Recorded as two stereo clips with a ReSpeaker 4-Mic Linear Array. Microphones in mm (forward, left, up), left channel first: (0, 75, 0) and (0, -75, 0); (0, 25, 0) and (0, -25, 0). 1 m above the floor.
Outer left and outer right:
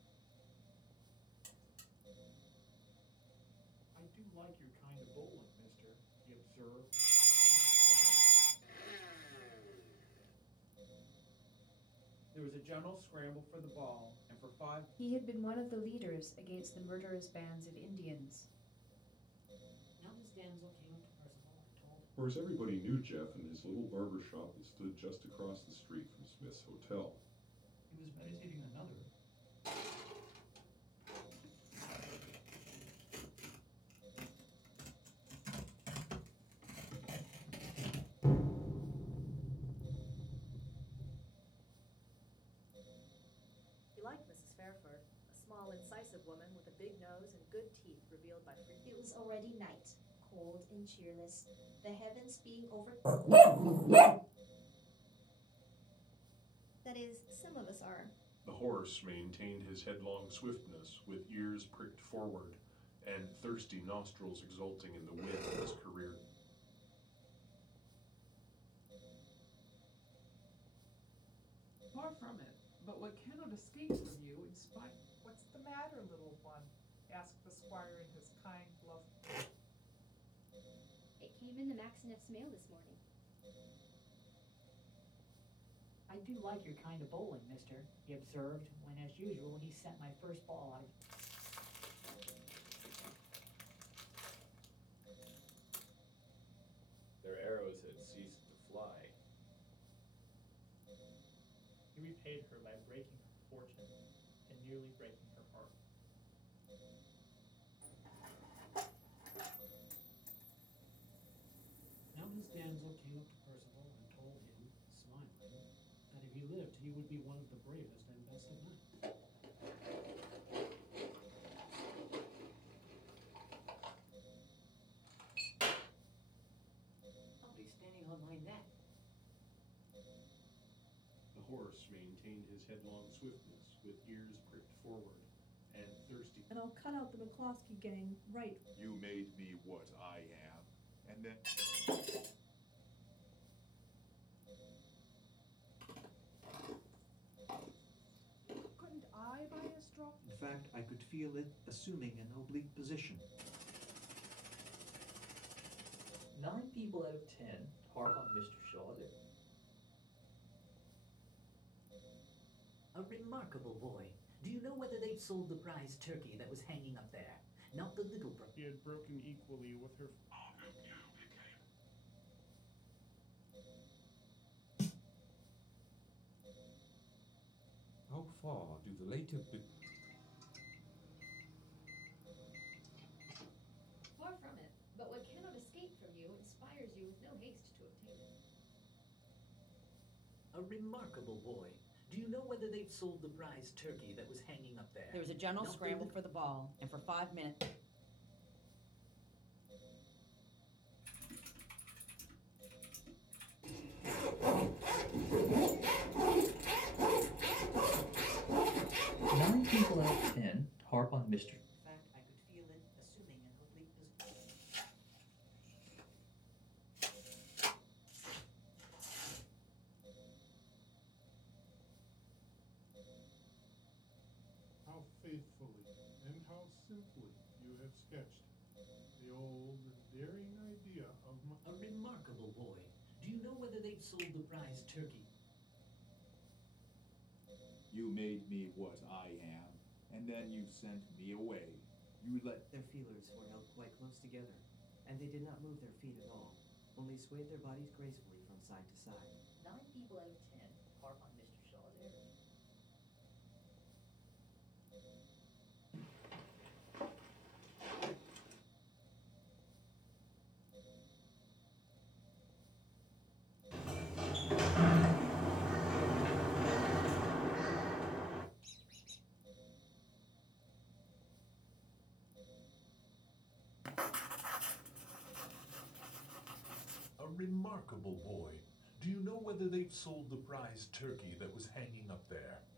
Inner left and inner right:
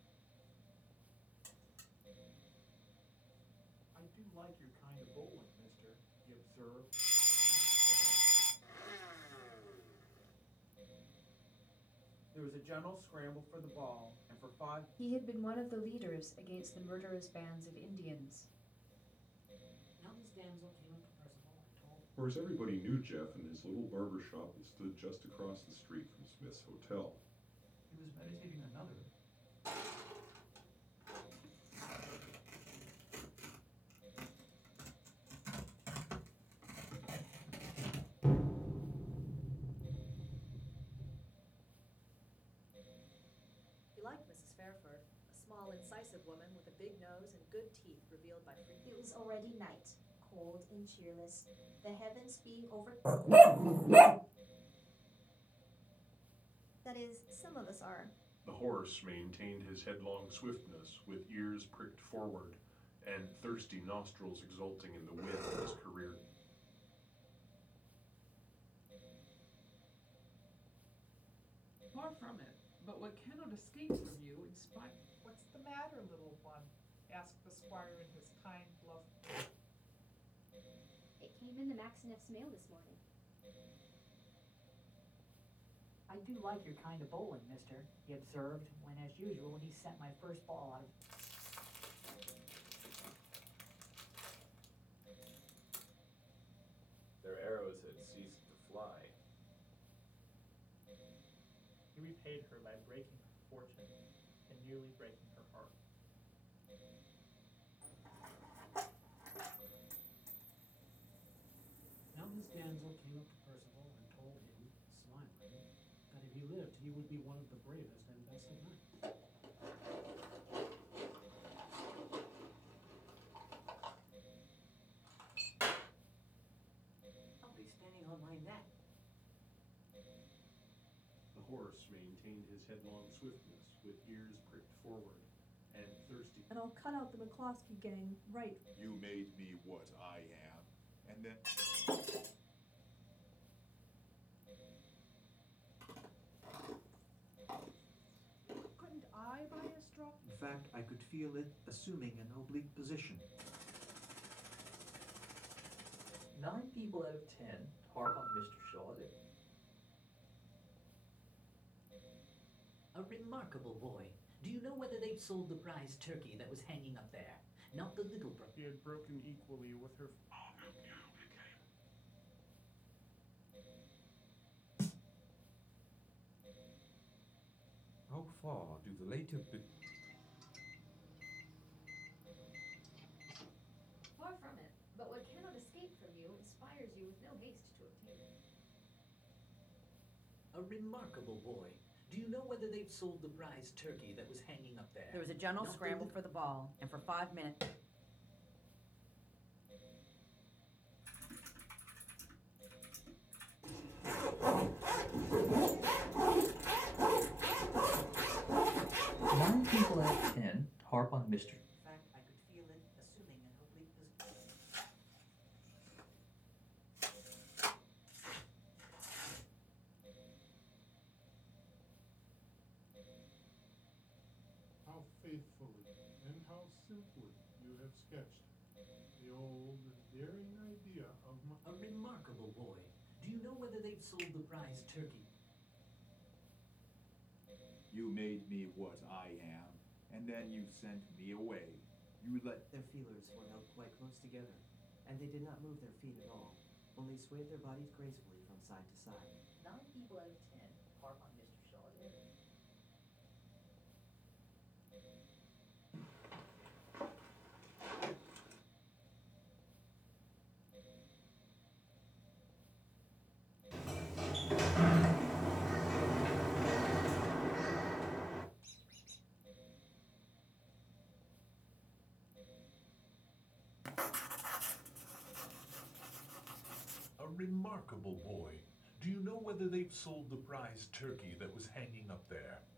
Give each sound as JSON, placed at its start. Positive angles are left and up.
{"t": 1.4, "sound": "a buzzer", "side_deg": -80, "distance_m": 2.5}
{"t": 3.9, "sound": "a man speaking", "side_deg": -80, "distance_m": 2.5}
{"t": 6.9, "sound": "a fire alarm", "side_deg": 15, "distance_m": 1.2}
{"t": 8.6, "sound": "a blender", "side_deg": 80, "distance_m": 0.5}
{"t": 12.3, "sound": "a woman speaking", "side_deg": -85, "distance_m": 2.0}
{"t": 15.0, "sound": "a woman speaking", "side_deg": 40, "distance_m": 0.7}
{"t": 20.0, "sound": "a man speaking", "side_deg": -55, "distance_m": 1.5}
{"t": 22.2, "sound": "a man speaking", "side_deg": -40, "distance_m": 1.0}
{"t": 27.9, "sound": "a man speaking", "side_deg": -85, "distance_m": 3.5}
{"t": 29.6, "sound": "crushing", "side_deg": -75, "distance_m": 2.0}
{"t": 31.3, "sound": "tearing paper", "side_deg": -60, "distance_m": 1.2}
{"t": 38.2, "sound": "an explosion", "side_deg": 20, "distance_m": 0.6}
{"t": 44.0, "sound": "a woman speaking", "side_deg": 10, "distance_m": 1.0}
{"t": 48.8, "sound": "a woman speaking", "side_deg": -65, "distance_m": 2.5}
{"t": 53.0, "sound": "a dog barking", "side_deg": -35, "distance_m": 0.5}
{"t": 56.9, "sound": "a woman speaking", "side_deg": 55, "distance_m": 0.6}
{"t": 58.4, "sound": "a man speaking", "side_deg": -35, "distance_m": 1.4}
{"t": 65.2, "sound": "breathing", "side_deg": -75, "distance_m": 3.0}
{"t": 71.9, "sound": "a woman speaking", "side_deg": 20, "distance_m": 1.5}
{"t": 73.9, "sound": "writing", "side_deg": -45, "distance_m": 1.6}
{"t": 75.2, "sound": "a woman speaking", "side_deg": 20, "distance_m": 1.3}
{"t": 79.2, "sound": "tape being pulled", "side_deg": -20, "distance_m": 0.8}
{"t": 81.2, "sound": "a woman speaking", "side_deg": -70, "distance_m": 1.5}
{"t": 86.1, "sound": "a man speaking", "side_deg": -90, "distance_m": 3.5}
{"t": 91.0, "sound": "crumpling", "side_deg": 5, "distance_m": 1.2}
{"t": 97.2, "sound": "a man speaking", "side_deg": -80, "distance_m": 3.0}
{"t": 102.0, "sound": "a man speaking", "side_deg": -80, "distance_m": 2.0}
{"t": 107.8, "sound": "a dropped coin", "side_deg": -65, "distance_m": 2.5}
{"t": 112.1, "sound": "a man speaking", "side_deg": -80, "distance_m": 2.5}
{"t": 118.9, "sound": "dishes clattering", "side_deg": -85, "distance_m": 1.3}
{"t": 125.6, "sound": "a clap", "side_deg": -55, "distance_m": 1.4}
{"t": 127.4, "sound": "a man speaking", "side_deg": -70, "distance_m": 3.0}
{"t": 131.3, "sound": "a man speaking", "side_deg": -80, "distance_m": 2.0}
{"t": 136.5, "sound": "a woman speaking", "side_deg": -80, "distance_m": 0.9}
{"t": 138.8, "sound": "a man speaking", "side_deg": -5, "distance_m": 0.7}
{"t": 141.4, "sound": "breaking glass", "side_deg": -80, "distance_m": 3.5}
{"t": 145.8, "sound": "chewing", "side_deg": -65, "distance_m": 1.6}
{"t": 148.8, "sound": "a woman speaking", "side_deg": -30, "distance_m": 0.7}
{"t": 150.2, "sound": "a man speaking", "side_deg": -50, "distance_m": 1.5}
{"t": 153.4, "sound": "typing on a keyboard", "side_deg": -60, "distance_m": 1.2}
{"t": 156.3, "sound": "a man speaking", "side_deg": -70, "distance_m": 2.5}
{"t": 158.1, "sound": "a piano", "side_deg": 45, "distance_m": 0.5}
{"t": 162.9, "sound": "a man speaking", "side_deg": -20, "distance_m": 0.9}
{"t": 168.6, "sound": "a man speaking", "side_deg": 55, "distance_m": 0.6}
{"t": 170.3, "sound": "whispering", "side_deg": -35, "distance_m": 1.6}
{"t": 174.8, "sound": "a snare drum", "side_deg": 50, "distance_m": 0.5}
{"t": 178.1, "sound": "a man speaking", "side_deg": 40, "distance_m": 0.7}
{"t": 179.7, "sound": "a microwave", "side_deg": -20, "distance_m": 0.8}
{"t": 184.2, "sound": "a woman speaking", "side_deg": -80, "distance_m": 3.0}
{"t": 190.5, "sound": "a man speaking", "side_deg": 10, "distance_m": 0.8}
{"t": 195.1, "sound": "a woman speaking", "side_deg": -45, "distance_m": 0.5}
{"t": 197.6, "sound": "tapping", "side_deg": -50, "distance_m": 0.7}
{"t": 201.0, "sound": "typing on a keyboard", "side_deg": -80, "distance_m": 2.0}
{"t": 203.6, "sound": "a zipper", "side_deg": -75, "distance_m": 3.0}
{"t": 209.3, "sound": "a man speaking", "side_deg": 55, "distance_m": 0.7}
{"t": 211.7, "sound": "a man speaking", "side_deg": -75, "distance_m": 2.5}
{"t": 214.2, "sound": "chewing", "side_deg": -75, "distance_m": 3.0}
{"t": 218.1, "sound": "tearing paper", "side_deg": -45, "distance_m": 2.0}
{"t": 224.8, "sound": "a man speaking", "side_deg": -55, "distance_m": 1.3}
{"t": 231.6, "sound": "a man speaking", "side_deg": -75, "distance_m": 2.5}
{"t": 234.2, "sound": "a finger snap", "side_deg": -20, "distance_m": 1.0}
{"t": 237.9, "sound": "a man speaking", "side_deg": 35, "distance_m": 0.9}
{"t": 242.7, "sound": "a man speaking", "side_deg": -60, "distance_m": 1.2}
{"t": 249.6, "sound": "a man speaking", "side_deg": -60, "distance_m": 1.8}
{"t": 255.9, "sound": "a zipper", "side_deg": -55, "distance_m": 1.1}
{"t": 257.6, "sound": "a drawer", "side_deg": -50, "distance_m": 1.5}
{"t": 263.7, "sound": "a sliding door", "side_deg": -5, "distance_m": 0.8}
{"t": 268.6, "sound": "a squeak", "side_deg": -80, "distance_m": 2.5}
{"t": 273.9, "sound": "writing", "side_deg": -5, "distance_m": 0.6}
{"t": 277.2, "sound": "a man speaking", "side_deg": 30, "distance_m": 0.9}